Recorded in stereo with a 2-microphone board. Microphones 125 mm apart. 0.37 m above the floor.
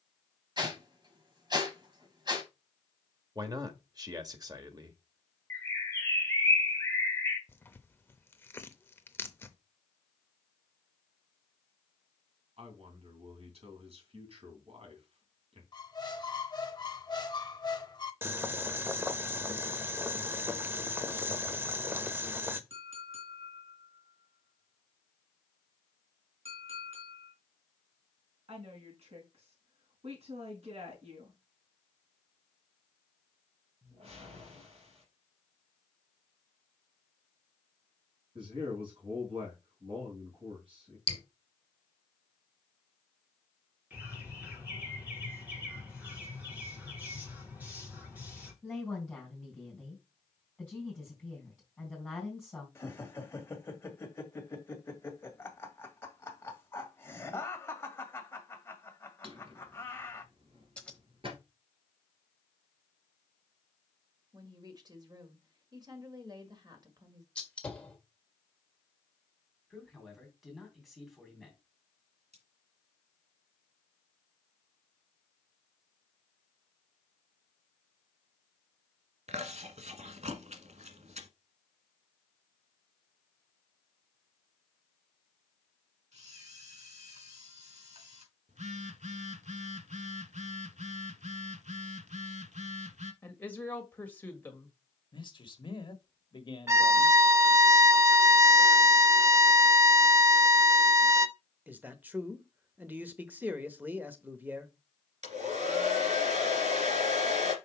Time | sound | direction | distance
0.6 | a whoosh | 40° right (ahead or behind) | 1.8 m
3.4 | a man speaking | 35° right (ahead or behind) | 1.1 m
5.5 | a bird | 20° left (ahead or behind) | 1.3 m
7.5 | tearing paper | 20° left (ahead or behind) | 0.7 m
12.6 | a man speaking | 55° right (ahead or behind) | 3 m
15.7 | a squeak | 35° left (ahead or behind) | 0.7 m
18.2 | boiling | 20° right (ahead or behind) | 0.7 m
22.7 | a clink | 55° right (ahead or behind) | 3 m
28.5 | a woman speaking | 65° right (ahead or behind) | 4.5 m
33.8 | a whoosh | 60° right (ahead or behind) | 4.5 m
38.4 | a man speaking | 55° right (ahead or behind) | 4 m
41.1 | dripping | 45° left (ahead or behind) | 1.9 m
43.9 | a bird | 15° right (ahead or behind) | 3.5 m
48.6 | a woman speaking | 5° left (ahead or behind) | 3 m
52.8 | laughter | 20° left (ahead or behind) | 1.7 m
59.2 | a drawer | 50° right (ahead or behind) | 2.5 m
60.8 | scissors | 10° left (ahead or behind) | 1.1 m
64.3 | a woman speaking | 35° right (ahead or behind) | 1.6 m
67.3 | a gunshot | 10° left (ahead or behind) | 1.6 m
69.7 | a man speaking | centre (ahead or behind) | 3 m
72.3 | cutlery clinking | 70° right (ahead or behind) | 2 m
79.3 | chewing | 75° right (ahead or behind) | 1.1 m
86.1 | a camera shutter | 70° right (ahead or behind) | 4 m
88.5 | a phone buzzing | 80° right | 0.9 m
93.2 | a woman speaking | 15° left (ahead or behind) | 1.8 m
95.1 | a man speaking | 45° left (ahead or behind) | 1.2 m
96.7 | a violin | 25° right (ahead or behind) | 0.6 m
101.7 | a man speaking | 15° right (ahead or behind) | 0.8 m
105.2 | a hair dryer | 80° right | 2.5 m